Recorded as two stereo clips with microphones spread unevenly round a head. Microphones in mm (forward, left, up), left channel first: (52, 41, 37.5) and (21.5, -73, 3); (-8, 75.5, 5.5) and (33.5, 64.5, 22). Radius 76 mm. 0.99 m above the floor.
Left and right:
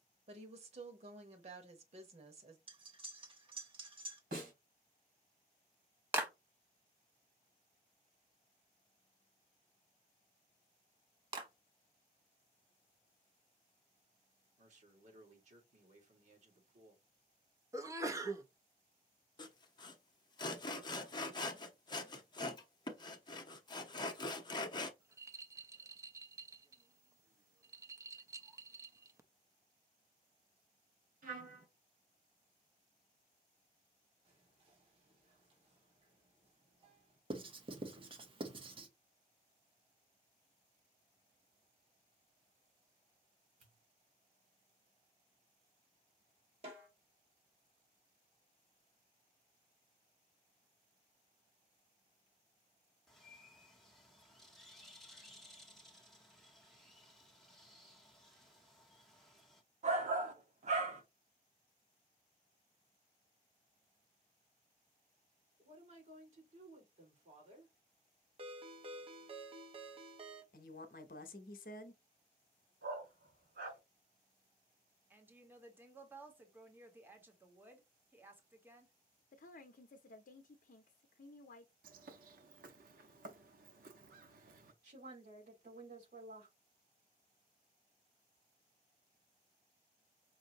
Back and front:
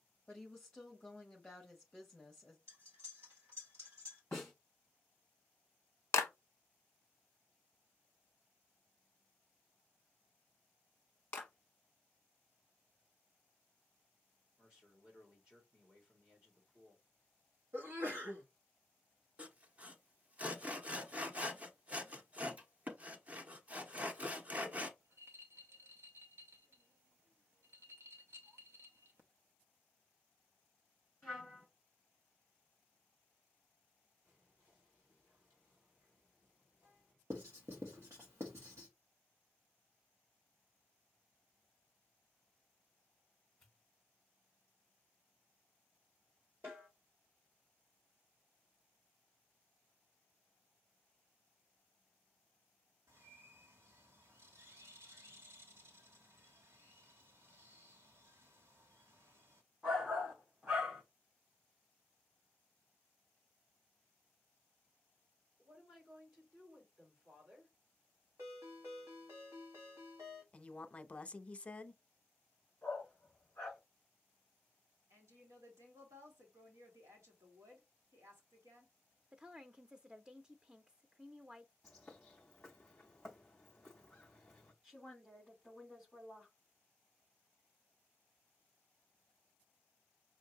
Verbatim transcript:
But he was still going about his business as Mercer literally jerked me away from the edge of the pool. What am I going to do with them, Father? And you want my blessing, he said? And do you know the dingle bells that grow near the edge of the wood? He asked again. The coloring consisted of dainty pinks, creamy whites. She wondered if the windows were locked.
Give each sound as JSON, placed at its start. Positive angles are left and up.
{"t": 0.3, "sound": "a woman speaking", "azimuth_deg": -120, "distance_m": 1.3}
{"t": 2.7, "sound": "cutlery clinking", "azimuth_deg": -55, "distance_m": 1.4}
{"t": 4.3, "sound": "a snare drum", "azimuth_deg": -115, "distance_m": 2.5}
{"t": 6.1, "sound": "a clap", "azimuth_deg": 180, "distance_m": 0.6}
{"t": 11.3, "sound": "a clap", "azimuth_deg": -150, "distance_m": 0.9}
{"t": 14.6, "sound": "a man speaking", "azimuth_deg": -100, "distance_m": 1.8}
{"t": 17.7, "sound": "a sneeze", "azimuth_deg": -50, "distance_m": 1.2}
{"t": 19.4, "sound": "sawing", "azimuth_deg": 35, "distance_m": 0.9}
{"t": 25.0, "sound": "a rattle", "azimuth_deg": -35, "distance_m": 0.5}
{"t": 31.2, "sound": "a trumpet", "azimuth_deg": -110, "distance_m": 4.0}
{"t": 34.2, "sound": "whispering", "azimuth_deg": -75, "distance_m": 2.0}
{"t": 37.3, "sound": "writing", "azimuth_deg": -70, "distance_m": 1.0}
{"t": 43.6, "sound": "a pop", "azimuth_deg": -125, "distance_m": 1.6}
{"t": 46.6, "sound": "a snare drum", "azimuth_deg": -80, "distance_m": 2.5}
{"t": 53.1, "sound": "a bird", "azimuth_deg": -10, "distance_m": 1.3}
{"t": 59.8, "sound": "a shout", "azimuth_deg": -95, "distance_m": 1.3}
{"t": 65.6, "sound": "a woman speaking", "azimuth_deg": -100, "distance_m": 3.5}
{"t": 68.4, "sound": "a ringtone", "azimuth_deg": -60, "distance_m": 0.8}
{"t": 70.5, "sound": "a woman speaking", "azimuth_deg": 110, "distance_m": 0.8}
{"t": 72.8, "sound": "a dog barking", "azimuth_deg": -115, "distance_m": 3.0}
{"t": 75.1, "sound": "a woman speaking", "azimuth_deg": -35, "distance_m": 1.4}
{"t": 79.3, "sound": "a woman speaking", "azimuth_deg": 60, "distance_m": 0.6}
{"t": 81.8, "sound": "a bird", "azimuth_deg": -100, "distance_m": 0.7}
{"t": 84.8, "sound": "a woman speaking", "azimuth_deg": -110, "distance_m": 3.5}